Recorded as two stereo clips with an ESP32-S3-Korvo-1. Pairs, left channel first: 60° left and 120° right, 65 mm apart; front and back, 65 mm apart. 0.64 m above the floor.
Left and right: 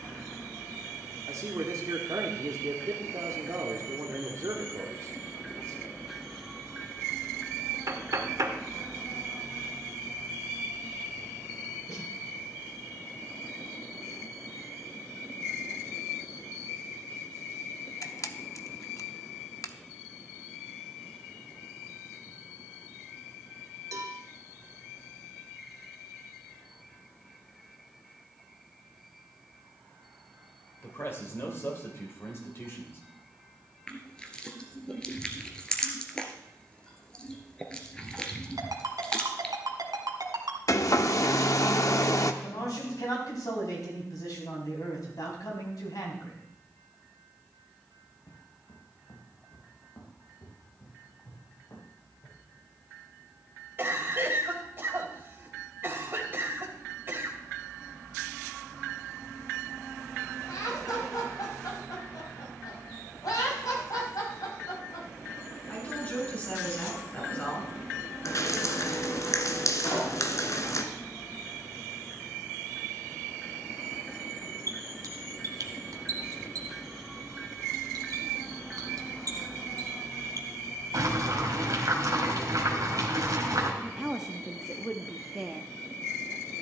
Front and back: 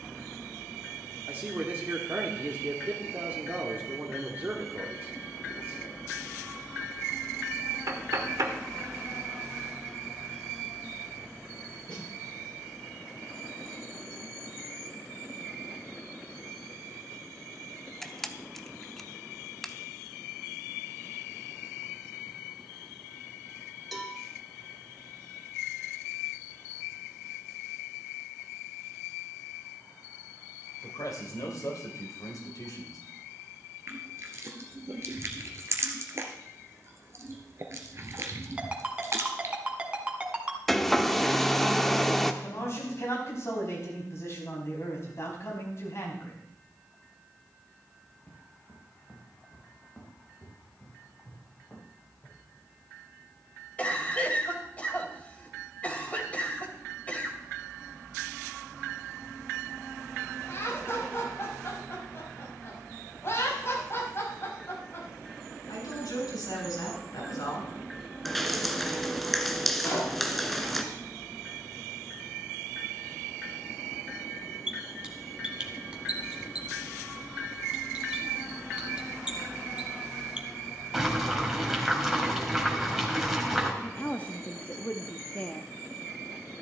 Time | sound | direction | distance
1.3 | a man speaking | 125° right | 1.5 m
7.9 | knocking | 150° right | 1.1 m
11.9 | a snare drum | 70° left | 8.5 m
18.0 | a camera shutter | 85° left | 0.7 m
23.9 | a cowbell | 90° right | 1.9 m
30.8 | a man speaking | 15° left | 3 m
33.9 | crushing | 135° left | 1.8 m
38.6 | a ringtone | 110° right | 2 m
40.7 | a hair dryer | 85° left | 0.7 m
42.4 | a man speaking | 45° left | 4 m
48.1 | footsteps | 75° left | 3.5 m
53.8 | a cough | 70° right | 2.5 m
60.5 | laughter | 45° left | 5 m
65.7 | a woman speaking | 5° right | 6.5 m
68.2 | dripping | 90° left | 1.2 m
69.8 | a door slam | 40° left | 4.5 m
74.7 | a squeak | 105° right | 1.6 m
80.9 | boiling | 95° right | 2 m
83.8 | a woman speaking | 45° right | 0.6 m